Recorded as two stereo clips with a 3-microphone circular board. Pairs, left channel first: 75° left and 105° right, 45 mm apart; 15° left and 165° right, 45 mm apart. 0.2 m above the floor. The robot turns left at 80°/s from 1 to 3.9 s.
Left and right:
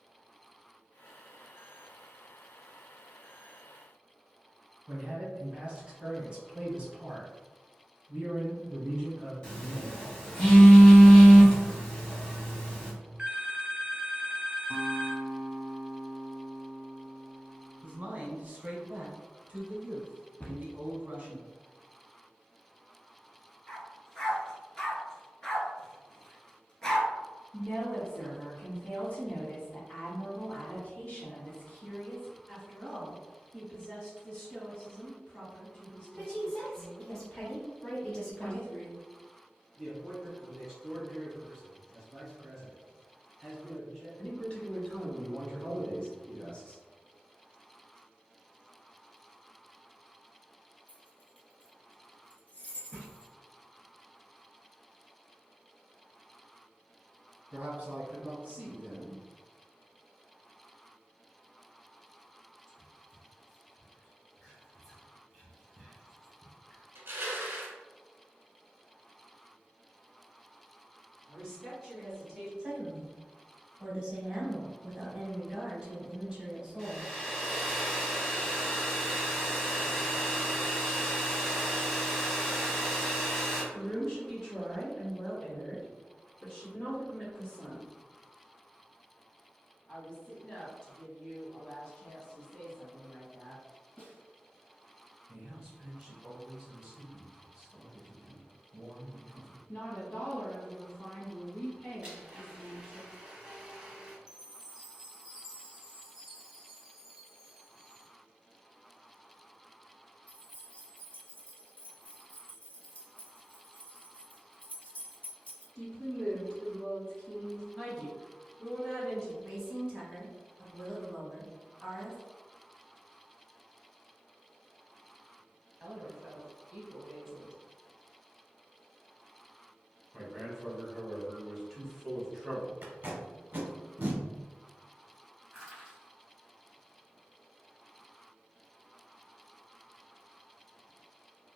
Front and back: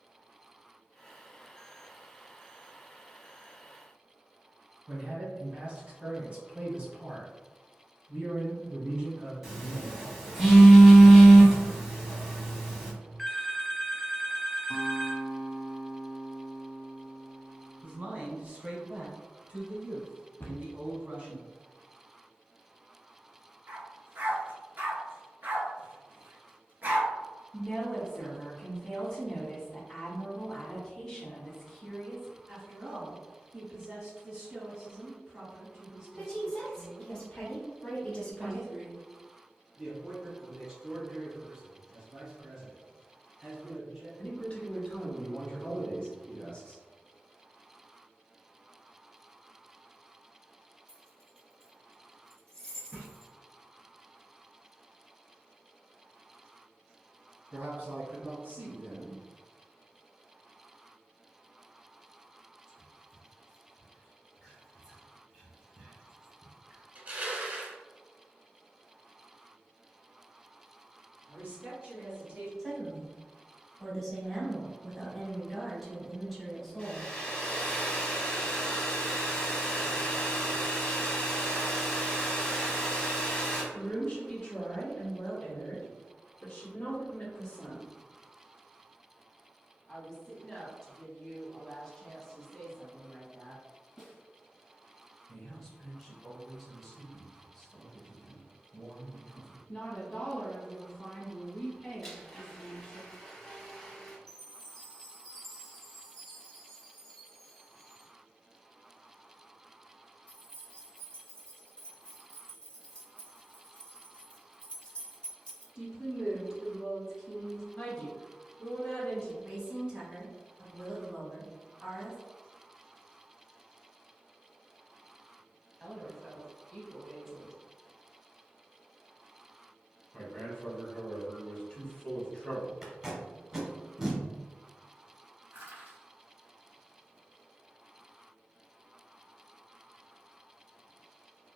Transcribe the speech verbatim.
When habit and past experience play this part, we are in the region of His mind strayed back to the youth in the old Russian. No observer can fail to notice the admirable adaptation of this curious. After all, he possessed the stoicism proper to his fifteen cents. Miss Peggy, rightly disappointed. The appointment of the extraordinary person as vice president has been at any particular time when you want your holidays, he asks. Perhaps I could not see then. I respect your hesitation. Secondly, or the same animal, without any regard to an immaterial soul. The room should be dry and well aired, but should not admit the sun. I was sitting up to give you a last chance to say something like that. A houseman should always be sleeping, started to be warm and comfortable. Not a dollar of the refined will repay this answer. Deeply moved with the world's keen. I do. Roll that into Racine Tucker of Will of the Moment, artist. Eleanor felt equal into. My grandfather, however, was too full of trouble.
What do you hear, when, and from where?
4.9 s a man speaking: 140° right, 1.1 m
9.4 s a phone buzzing: 125° left, 1.0 m
13.2 s a phone ringing: 70° right, 0.6 m
14.7 s a guitar: 120° right, 0.6 m
17.8 s a man speaking: 135° right, 1.3 m
20.4 s a cupboard door: 30° left, 0.5 m
23.7 s a dog barking: 155° left, 0.7 m
27.5 s a woman speaking: 75° left, 1.4 m
32.5 s a woman speaking: 140° left, 1.6 m
36.2 s a woman speaking: 30° left, 1.0 m
38.4 s a woman speaking: 125° left, 1.3 m
39.8 s a man speaking: 155° left, 1.0 m
44.2 s a man speaking: 40° left, 1.2 m
50.9 s keys jangling: 80° left, 1.1 m
52.9 s a splash: 145° left, 1.7 m
57.5 s a man speaking: 160° right, 1.9 m
62.7 s whispering: 160° left, 1.1 m
67.0 s crushing: 120° right, 0.8 m
71.3 s a woman speaking: 170° left, 1.8 m
72.6 s a woman speaking: 85° right, 1.0 m
76.8 s a hair dryer: straight ahead, 1.3 m
83.7 s a woman speaking: 20° left, 1.3 m
89.9 s a woman speaking: 65° left, 1.2 m
94.0 s a snare drum: 105° left, 1.7 m
95.3 s a man speaking: 55° right, 1.0 m
99.7 s a woman speaking: 60° left, 1.2 m
102.0 s a blender: 55° right, 1.0 m
104.3 s a chime: 40° right, 0.9 m
110.3 s keys jangling: 55° left, 1.3 m
115.8 s a woman speaking: 130° left, 1.5 m
117.7 s a woman speaking: 15° left, 1.2 m
119.4 s a woman speaking: 150° right, 1.6 m
125.8 s a woman speaking: 75° right, 1.0 m
130.1 s a man speaking: 15° right, 1.1 m
132.8 s tape being pulled: 90° right, 0.8 m
135.5 s crushing: 175° left, 1.9 m